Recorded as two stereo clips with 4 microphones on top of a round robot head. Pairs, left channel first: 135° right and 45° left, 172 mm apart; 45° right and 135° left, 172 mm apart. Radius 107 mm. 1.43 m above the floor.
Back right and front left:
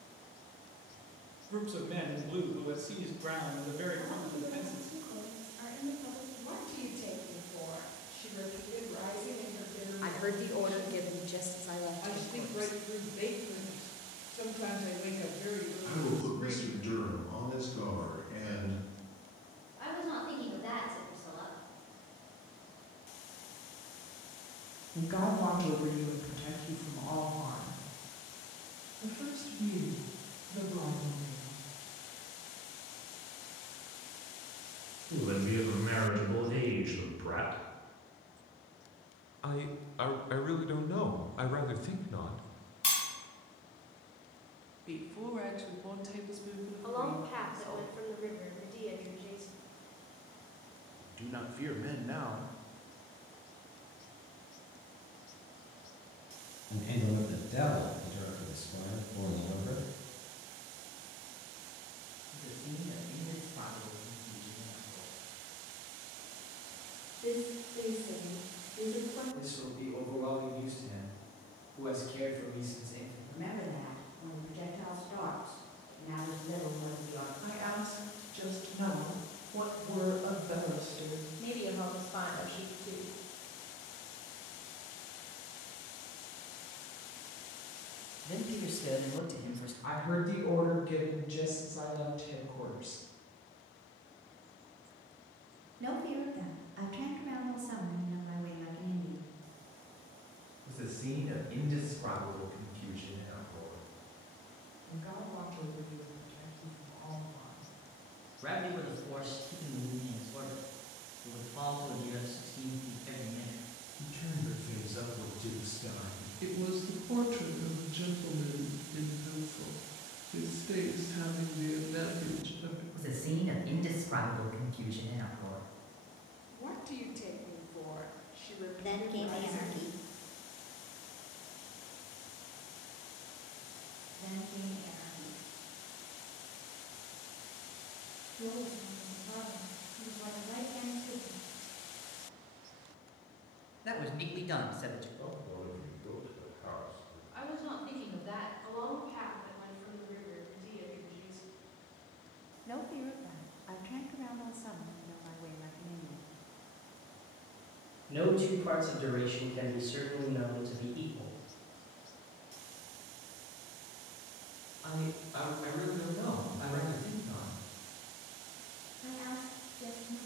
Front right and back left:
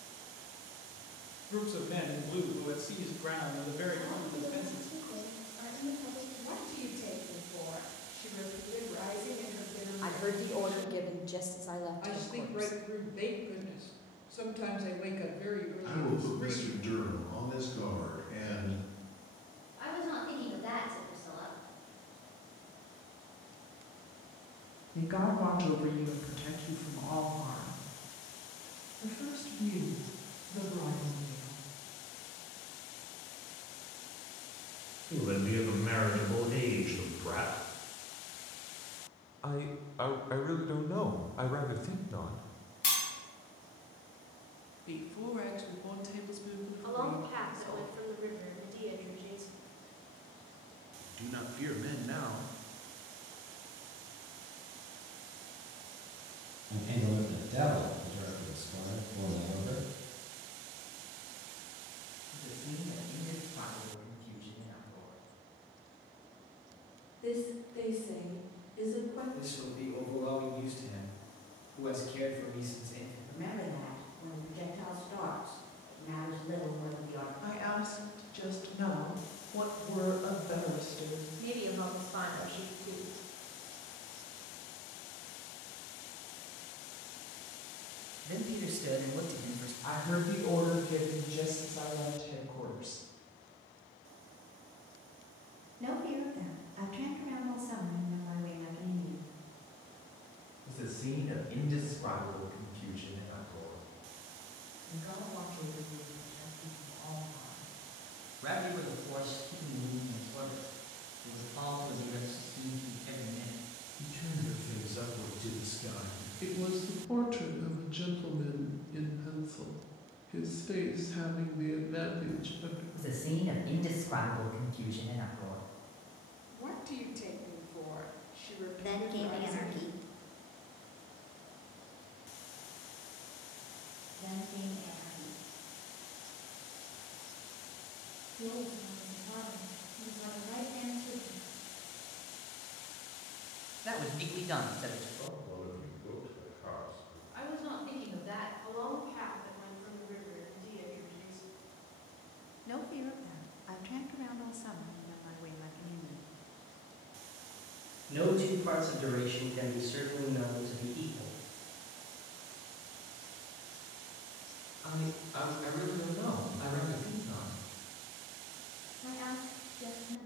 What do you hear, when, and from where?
1.5 s a man speaking: 5° right, 0.7 m
4.0 s a woman speaking: 65° left, 1.4 m
6.4 s a woman speaking: 70° right, 1.4 m
10.0 s a woman speaking: 115° right, 0.5 m
12.0 s a woman speaking: 85° right, 0.9 m
15.8 s a man speaking: 80° right, 2 m
19.8 s a woman speaking: 60° right, 1.3 m
24.9 s a woman speaking: 60° right, 0.6 m
29.0 s a woman speaking: 25° right, 1.4 m
35.1 s a man speaking: 50° left, 1.2 m
39.4 s a man speaking: 120° right, 0.5 m
42.8 s breaking glass: 75° right, 2 m
44.9 s a woman speaking: 40° right, 0.7 m
46.8 s a woman speaking: 140° left, 0.6 m
51.0 s a man speaking: 125° left, 0.5 m
56.7 s a man speaking: straight behind, 0.6 m
62.3 s a man speaking: 10° right, 1.3 m
67.2 s a woman speaking: 65° right, 1.7 m
69.3 s a man speaking: 55° right, 1.8 m
73.3 s a woman speaking: 80° right, 1.2 m
77.4 s a woman speaking: 5° right, 0.8 m
81.4 s a woman speaking: 155° left, 0.6 m
88.2 s a man speaking: 165° left, 0.6 m
89.8 s a woman speaking: 90° right, 1.2 m
95.8 s a woman speaking: 80° left, 0.9 m
100.7 s a man speaking: 5° right, 1.2 m
104.9 s a woman speaking: 95° left, 1.7 m
108.4 s a man speaking: 130° left, 1.2 m
114.0 s a man speaking: 90° right, 1.6 m
116.4 s a woman speaking: 40° left, 0.6 m
122.9 s a man speaking: 25° left, 1.2 m
126.5 s a woman speaking: 85° right, 0.6 m
128.8 s a woman speaking: 80° right, 0.6 m
134.2 s a woman speaking: 80° left, 0.7 m
138.4 s a woman speaking: 80° right, 1.8 m
143.8 s a man speaking: 140° right, 0.7 m
145.2 s a man speaking: 80° right, 1.2 m
147.3 s a woman speaking: 45° right, 1.5 m
148.6 s a woman speaking: 65° right, 2.0 m
152.7 s a woman speaking: 55° right, 0.5 m
158.1 s a man speaking: 110° left, 1.2 m
164.8 s a man speaking: 65° right, 2 m
169.0 s a woman speaking: 85° right, 2 m